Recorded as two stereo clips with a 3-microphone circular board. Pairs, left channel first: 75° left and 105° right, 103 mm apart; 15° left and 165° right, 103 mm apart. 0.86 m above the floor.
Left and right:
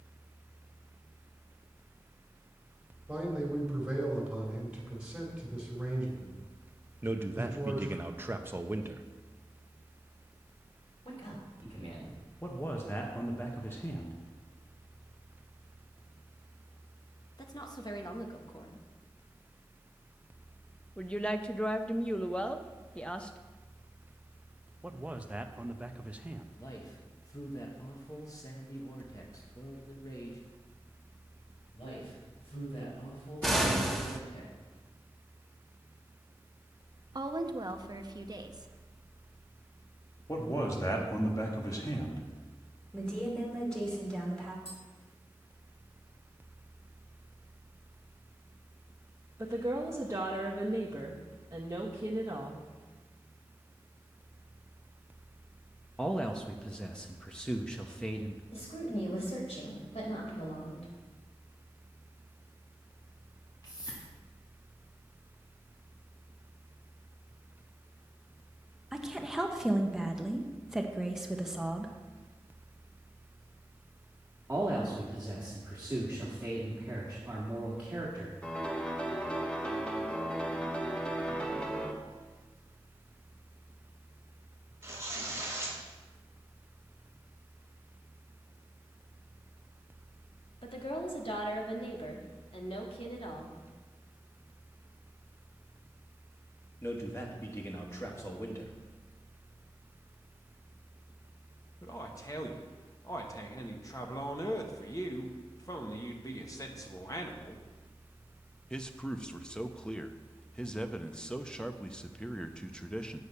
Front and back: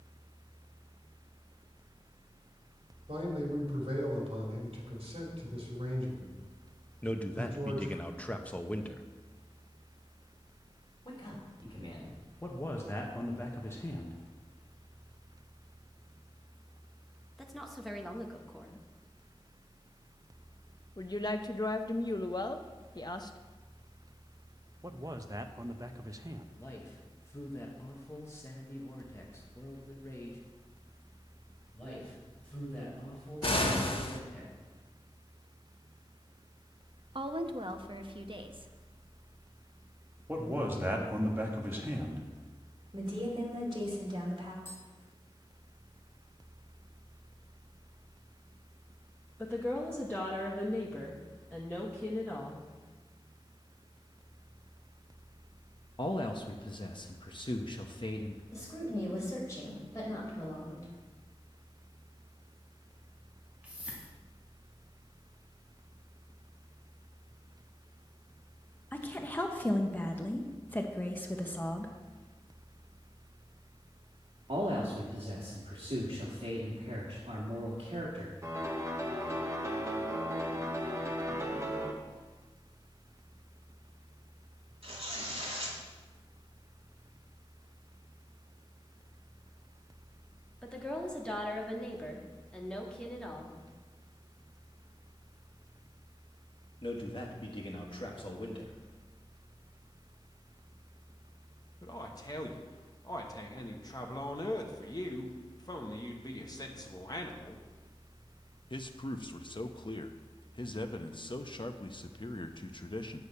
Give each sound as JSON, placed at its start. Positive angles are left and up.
{"t": 3.1, "sound": "a man speaking", "azimuth_deg": 175, "distance_m": 3.0}
{"t": 7.0, "sound": "a man speaking", "azimuth_deg": -55, "distance_m": 0.7}
{"t": 11.1, "sound": "a man speaking", "azimuth_deg": 55, "distance_m": 3.0}
{"t": 12.4, "sound": "a man speaking", "azimuth_deg": 40, "distance_m": 0.9}
{"t": 17.4, "sound": "a woman speaking", "azimuth_deg": 105, "distance_m": 1.0}
{"t": 21.0, "sound": "a woman speaking", "azimuth_deg": 0, "distance_m": 0.6}
{"t": 24.8, "sound": "a man speaking", "azimuth_deg": -170, "distance_m": 0.6}
{"t": 26.6, "sound": "a man speaking", "azimuth_deg": 55, "distance_m": 1.1}
{"t": 31.7, "sound": "a man speaking", "azimuth_deg": 95, "distance_m": 4.5}
{"t": 33.4, "sound": "an explosion", "azimuth_deg": -15, "distance_m": 0.8}
{"t": 37.1, "sound": "a woman speaking", "azimuth_deg": -145, "distance_m": 0.6}
{"t": 40.3, "sound": "a man speaking", "azimuth_deg": 125, "distance_m": 1.4}
{"t": 42.9, "sound": "a woman speaking", "azimuth_deg": 155, "distance_m": 2.5}
{"t": 44.6, "sound": "tapping", "azimuth_deg": 80, "distance_m": 2.5}
{"t": 49.4, "sound": "a woman speaking", "azimuth_deg": -55, "distance_m": 1.0}
{"t": 56.0, "sound": "a man speaking", "azimuth_deg": -5, "distance_m": 0.6}
{"t": 58.5, "sound": "a woman speaking", "azimuth_deg": 75, "distance_m": 3.5}
{"t": 63.6, "sound": "a whoosh", "azimuth_deg": 120, "distance_m": 1.8}
{"t": 68.9, "sound": "a woman speaking", "azimuth_deg": -25, "distance_m": 0.9}
{"t": 74.5, "sound": "a man speaking", "azimuth_deg": 180, "distance_m": 1.7}
{"t": 78.4, "sound": "a piano", "azimuth_deg": 150, "distance_m": 0.9}
{"t": 84.8, "sound": "tearing paper", "azimuth_deg": -170, "distance_m": 2.5}
{"t": 90.6, "sound": "a woman speaking", "azimuth_deg": 95, "distance_m": 1.5}
{"t": 96.8, "sound": "a man speaking", "azimuth_deg": 20, "distance_m": 1.5}
{"t": 101.8, "sound": "a man speaking", "azimuth_deg": 40, "distance_m": 1.0}
{"t": 108.7, "sound": "a man speaking", "azimuth_deg": -5, "distance_m": 0.6}